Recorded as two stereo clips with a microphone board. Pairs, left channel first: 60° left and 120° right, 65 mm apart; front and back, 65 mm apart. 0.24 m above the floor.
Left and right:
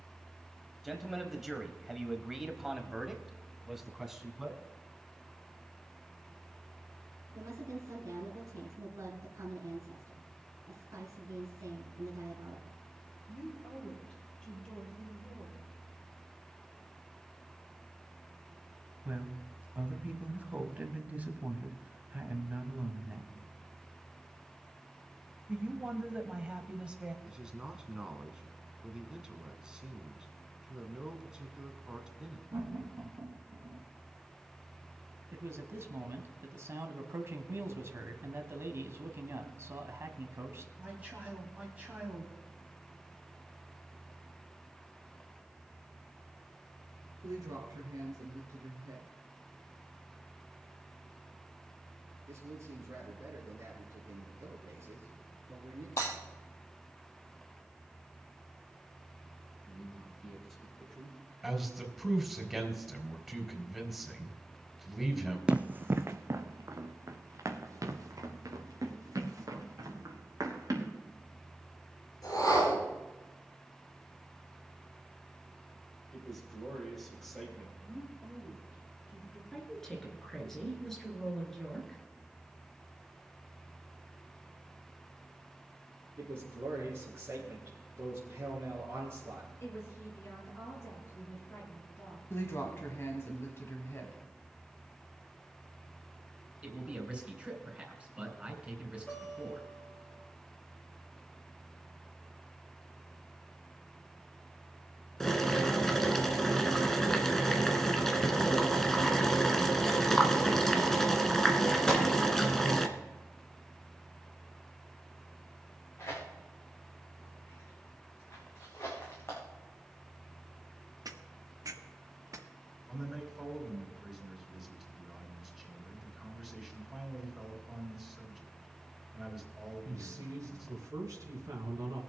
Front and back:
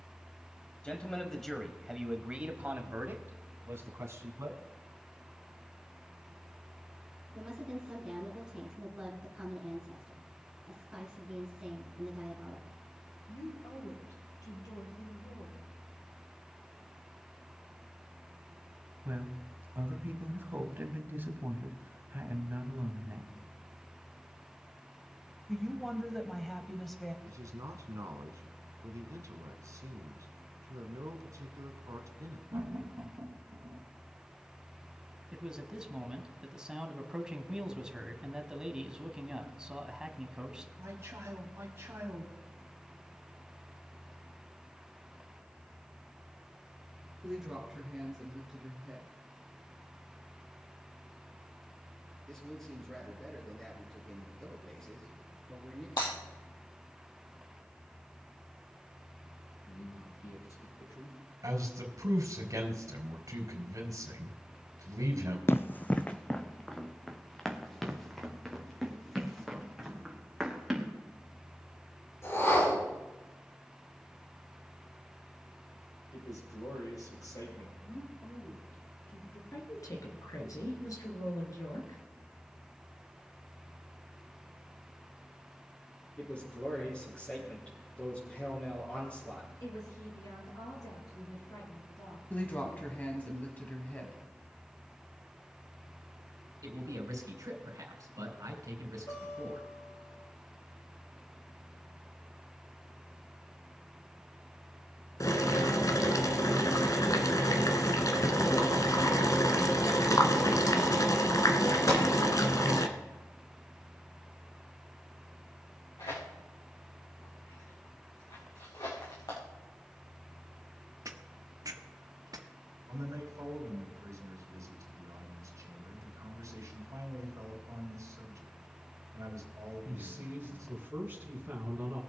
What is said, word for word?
Gentlemen of the jury, have you agreed upon a verdict? Was the question put? There must have been some damnable taint in the blood of the common ancestor, a spice of the insane and the diabolic. You owe it to Dorothy Ward. Well, other people have hoped and been disappointed. I am not alone in that. Do you wonder that my happiness vanished? It is not knowledge, for the intellect seems to have no particular part in it. It was at this moment that the sound of approaching wheels was heard, and that the ladies, looking up, saw a hackney coach. My child, my child. Julie dropped her hands and lifted her head. This wood seems rather better than that we took in the pillowcases. What were you? You feel to speak the truth? As the proofs against him were too convincing to leave him. It was glorious excitement. You owe it to the... Are you taken crazy, Mister Roland York? It was glorious excitement, those pell-mell onslaught. It was he beyond all doubt who had frightened the dog. Julie dropped her hands and lifted her head. It will be a risky trip, perhaps, but I've taken risks before. On the night following the prisoner's visit to the audience chamber, the conversation finally fell upon this subject, and I was all ears. You see, the first he found on a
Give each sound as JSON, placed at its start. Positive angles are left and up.
{"t": 0.8, "sound": "a man speaking", "azimuth_deg": -35, "distance_m": 1.2}
{"t": 7.3, "sound": "a woman speaking", "azimuth_deg": -105, "distance_m": 3.0}
{"t": 13.3, "sound": "a woman speaking", "azimuth_deg": -15, "distance_m": 5.0}
{"t": 19.1, "sound": "a man speaking", "azimuth_deg": -160, "distance_m": 1.6}
{"t": 25.5, "sound": "a woman speaking", "azimuth_deg": -85, "distance_m": 1.0}
{"t": 27.2, "sound": "a man speaking", "azimuth_deg": 160, "distance_m": 1.8}
{"t": 32.5, "sound": "laughter", "azimuth_deg": -150, "distance_m": 2.5}
{"t": 35.3, "sound": "a man speaking", "azimuth_deg": -105, "distance_m": 1.3}
{"t": 40.8, "sound": "a man speaking", "azimuth_deg": -175, "distance_m": 2.0}
{"t": 47.2, "sound": "a woman speaking", "azimuth_deg": -95, "distance_m": 2.5}
{"t": 52.3, "sound": "a man speaking", "azimuth_deg": -85, "distance_m": 4.0}
{"t": 56.0, "sound": "breaking glass", "azimuth_deg": 15, "distance_m": 4.0}
{"t": 59.6, "sound": "a man speaking", "azimuth_deg": -25, "distance_m": 6.0}
{"t": 61.4, "sound": "a man speaking", "azimuth_deg": 150, "distance_m": 3.5}
{"t": 65.5, "sound": "running footsteps", "azimuth_deg": -45, "distance_m": 0.5}
{"t": 72.2, "sound": "a whoosh", "azimuth_deg": 45, "distance_m": 4.0}
{"t": 76.1, "sound": "a man speaking", "azimuth_deg": -25, "distance_m": 5.5}
{"t": 77.8, "sound": "a woman speaking", "azimuth_deg": -45, "distance_m": 3.5}
{"t": 79.5, "sound": "a woman speaking", "azimuth_deg": -25, "distance_m": 3.0}
{"t": 86.2, "sound": "a man speaking", "azimuth_deg": -70, "distance_m": 4.0}
{"t": 89.6, "sound": "a woman speaking", "azimuth_deg": 10, "distance_m": 4.5}
{"t": 92.3, "sound": "a woman speaking", "azimuth_deg": 50, "distance_m": 1.6}
{"t": 96.6, "sound": "a man speaking", "azimuth_deg": 170, "distance_m": 3.0}
{"t": 99.1, "sound": "a guitar", "azimuth_deg": -5, "distance_m": 5.5}
{"t": 105.2, "sound": "boiling", "azimuth_deg": -25, "distance_m": 1.4}
{"t": 111.9, "sound": "a gunshot", "azimuth_deg": -20, "distance_m": 2.5}
{"t": 116.0, "sound": "tearing paper", "azimuth_deg": 10, "distance_m": 5.5}
{"t": 121.0, "sound": "footsteps", "azimuth_deg": -145, "distance_m": 1.5}
{"t": 122.9, "sound": "a man speaking", "azimuth_deg": 155, "distance_m": 3.5}
{"t": 129.8, "sound": "a man speaking", "azimuth_deg": -120, "distance_m": 3.0}